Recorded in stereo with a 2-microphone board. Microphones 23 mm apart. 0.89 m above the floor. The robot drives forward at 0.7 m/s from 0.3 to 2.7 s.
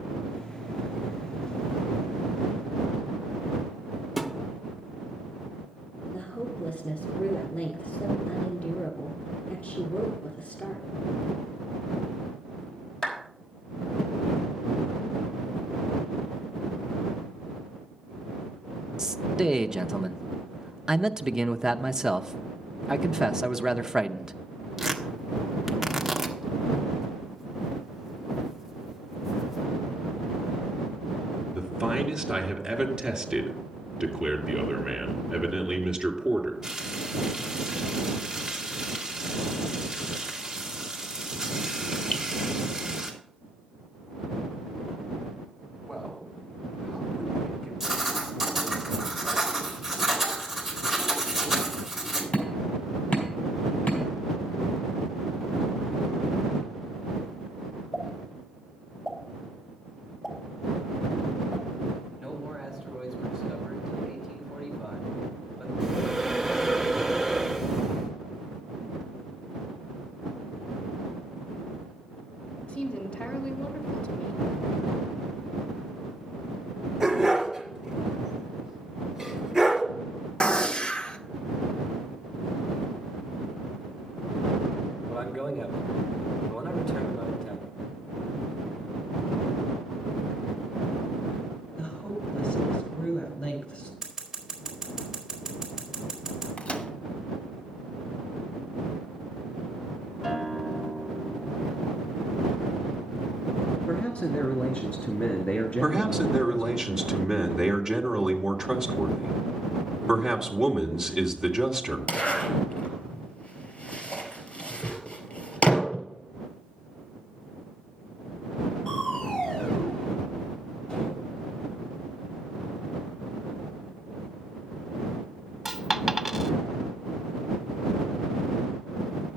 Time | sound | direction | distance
4.2 | a thud | 5° right (ahead or behind) | 0.7 m
6.1 | a woman speaking | 75° left (ahead or behind) | 2 m
13.0 | a clap | 15° left (ahead or behind) | 3.5 m
19.0 | a man speaking | 25° right (ahead or behind) | 0.5 m
24.8 | tearing paper | 10° right (ahead or behind) | 1.1 m
31.5 | a man speaking | 45° right (ahead or behind) | 2.5 m
36.6 | frying | 25° right (ahead or behind) | 3 m
42.1 | dripping | 40° left (ahead or behind) | 1.9 m
45.9 | a man speaking | 5° left (ahead or behind) | 4 m
47.8 | writing | 15° right (ahead or behind) | 4 m
52.3 | hammering | 55° left (ahead or behind) | 4 m
57.9 | a pop | 15° right (ahead or behind) | 2.5 m
62.2 | a man speaking | 15° right (ahead or behind) | 5.5 m
65.8 | breathing | 15° right (ahead or behind) | 1.5 m
72.6 | a woman speaking | 50° left (ahead or behind) | 1.6 m
77.0 | a dog barking | 20° right (ahead or behind) | 3.5 m
80.4 | a gunshot | 45° left (ahead or behind) | 0.9 m
85.1 | a man speaking | 20° left (ahead or behind) | 2.5 m
91.8 | a woman speaking | 40° left (ahead or behind) | 4.5 m
94.0 | scissors | 20° right (ahead or behind) | 4.5 m
96.6 | a microwave | 60° left (ahead or behind) | 1.3 m
100.2 | a guitar | 10° right (ahead or behind) | 1.8 m
103.9 | a man speaking | 70° left (ahead or behind) | 1.2 m
105.8 | a man speaking | 25° right (ahead or behind) | 2 m
112.1 | a zipper | 50° left (ahead or behind) | 3.5 m
118.8 | crushing | 30° left (ahead or behind) | 2.5 m
125.7 | a dropped coin | 10° right (ahead or behind) | 0.6 m